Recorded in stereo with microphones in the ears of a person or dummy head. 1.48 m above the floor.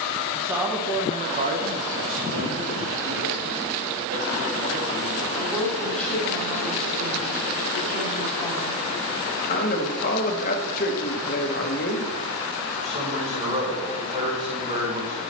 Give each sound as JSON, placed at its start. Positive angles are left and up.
{"t": 0.3, "sound": "a man speaking", "side_deg": 5, "distance_m": 1.2}
{"t": 5.3, "sound": "a woman speaking", "side_deg": 10, "distance_m": 4.0}
{"t": 9.5, "sound": "a man speaking", "side_deg": 45, "distance_m": 1.6}
{"t": 12.8, "sound": "a man speaking", "side_deg": -30, "distance_m": 5.5}